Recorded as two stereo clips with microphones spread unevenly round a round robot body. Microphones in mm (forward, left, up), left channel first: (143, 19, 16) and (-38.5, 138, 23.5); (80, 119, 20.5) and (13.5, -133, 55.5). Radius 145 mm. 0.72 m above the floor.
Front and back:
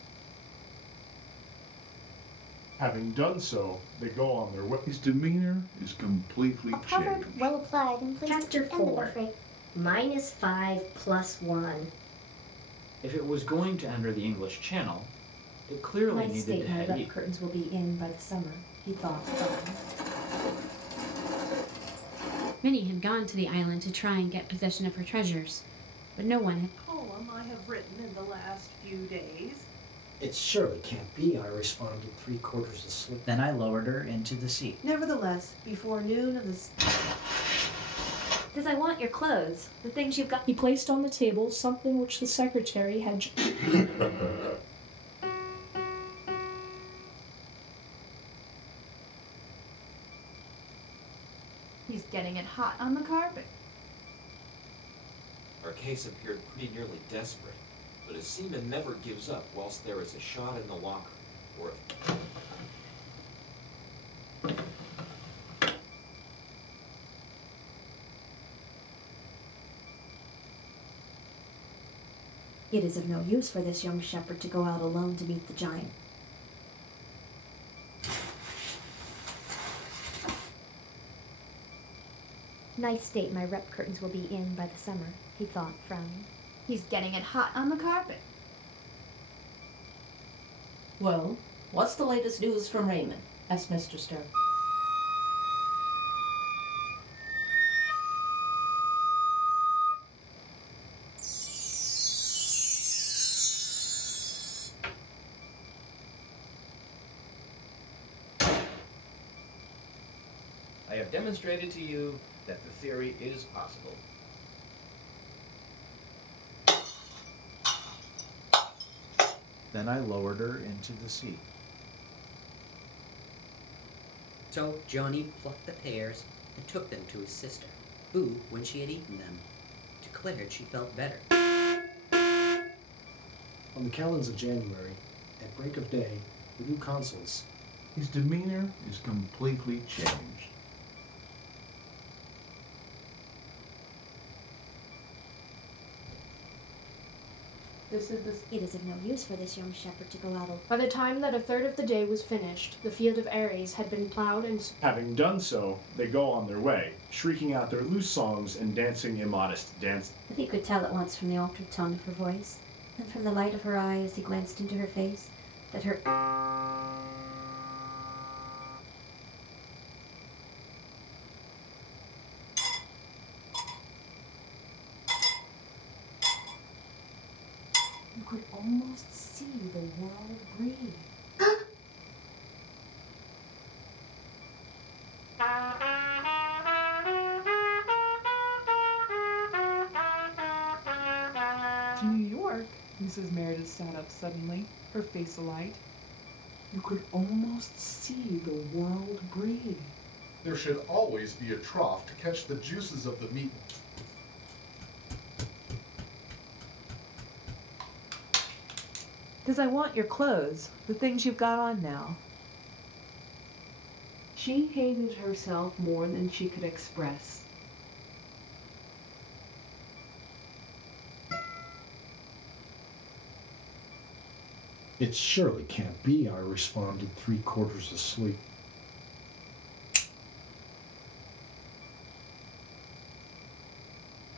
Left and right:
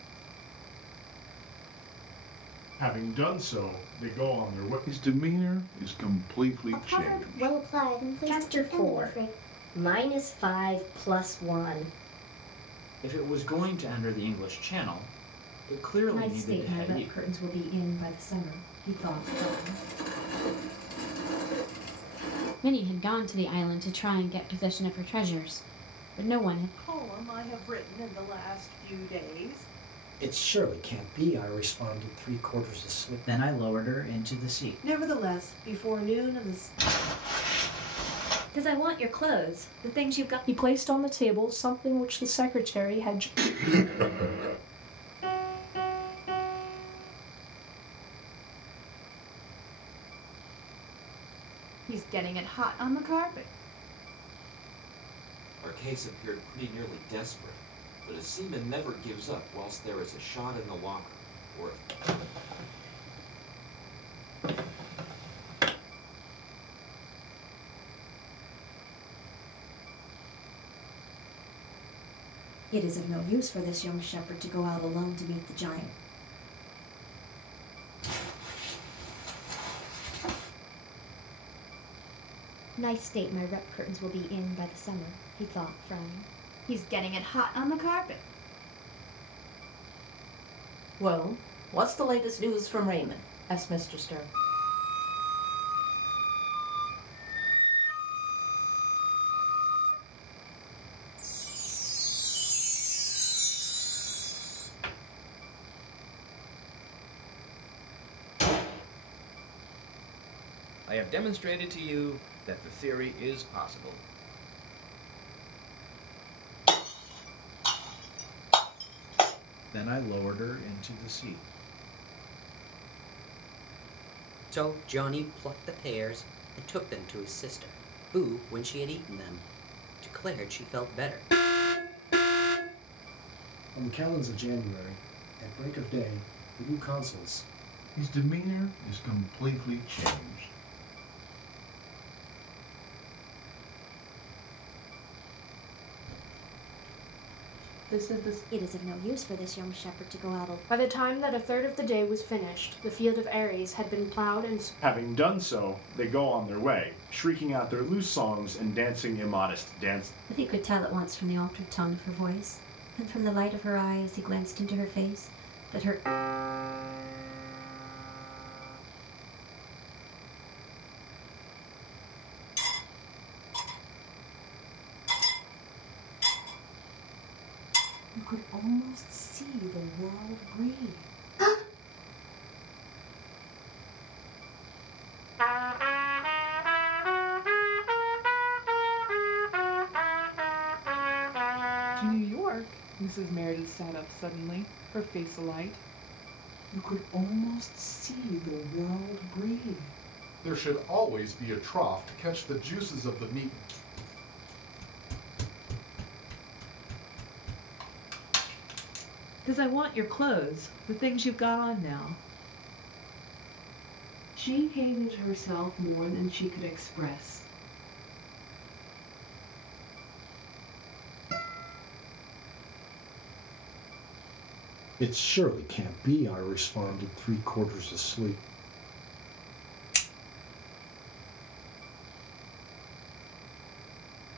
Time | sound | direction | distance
2.8 | a man speaking | 70° left | 1.4 m
4.9 | a man speaking | 160° left | 0.6 m
6.7 | a woman speaking | 60° left | 1.2 m
8.3 | a woman speaking | 10° left | 1.2 m
13.0 | a man speaking | 65° left | 1.0 m
16.1 | a woman speaking | 55° left | 1.6 m
19.0 | crushing | 40° left | 1.1 m
22.6 | a woman speaking | 130° left | 0.5 m
26.8 | a woman speaking | 135° left | 1.1 m
30.2 | a man speaking | 150° right | 1.0 m
33.3 | a man speaking | 55° left | 1.0 m
34.8 | a woman speaking | 35° left | 1.5 m
36.8 | crumpling | 10° left | 1.5 m
38.5 | a woman speaking | 130° right | 0.8 m
40.5 | a woman speaking | 140° left | 0.5 m
43.4 | laughter | 70° right | 0.5 m
45.2 | a piano | 15° left | 0.8 m
51.9 | a woman speaking | 175° right | 0.5 m
55.6 | a man speaking | straight ahead | 1.5 m
61.9 | a drawer | 30° right | 0.7 m
72.7 | a woman speaking | 45° left | 0.9 m
78.0 | crumpling | 140° left | 1.2 m
82.8 | a woman speaking | 40° left | 0.6 m
86.7 | a woman speaking | 85° left | 0.9 m
91.0 | a woman speaking | 170° left | 1.0 m
94.3 | a flute | 65° left | 0.8 m
101.2 | a chime | 170° left | 0.7 m
104.8 | a cupboard door | straight ahead | 1.7 m
108.4 | a gunshot | 10° left | 0.9 m
110.9 | a man speaking | 65° right | 0.7 m
116.7 | hammering | 5° left | 1.7 m
119.7 | a man speaking | 75° left | 0.5 m
124.5 | a man speaking | 5° right | 0.7 m
131.3 | an alarm | 130° left | 1.1 m
133.8 | a man speaking | 50° left | 1.7 m
138.0 | a man speaking | 60° left | 1.4 m
139.9 | tearing paper | 5° left | 1.3 m
146.1 | typing on a keyboard | 140° right | 0.8 m
148.5 | a woman speaking | straight ahead | 0.7 m
150.7 | a woman speaking | 20° left | 0.9 m
154.8 | a man speaking | 135° left | 0.8 m
160.3 | a woman speaking | 140° right | 1.2 m
166.1 | a piano | 15° right | 1.0 m
172.6 | cutlery clinking | 40° left | 1.2 m
178.2 | a woman speaking | 130° right | 1.0 m
181.4 | a gasp | 5° left | 1.6 m
185.4 | a trumpet | 10° right | 0.9 m
192.0 | a woman speaking | 20° left | 0.7 m
196.7 | a woman speaking | 35° left | 1.4 m
200.4 | a man speaking | 5° right | 1.7 m
203.7 | tape being pulled | 45° left | 1.8 m
207.8 | crushing | 110° left | 0.9 m
209.5 | a woman speaking | 70° left | 0.6 m
214.4 | a woman speaking | 65° left | 1.5 m
221.3 | a guitar | 35° right | 1.0 m
225.0 | a man speaking | 10° left | 0.7 m
229.9 | scissors | 20° left | 0.9 m